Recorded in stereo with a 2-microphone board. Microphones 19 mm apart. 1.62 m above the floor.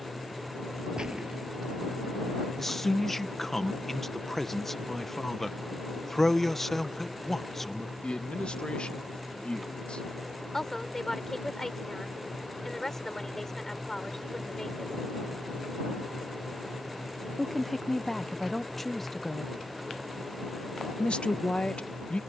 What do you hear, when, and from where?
1.0 s a gunshot: 45° right (ahead or behind)
2.6 s a man speaking: 15° left (ahead or behind)
8.0 s a man speaking: 70° left (ahead or behind)
10.5 s a woman speaking: 25° left (ahead or behind)
17.4 s a woman speaking: 10° left (ahead or behind)
21.0 s a woman speaking: 80° left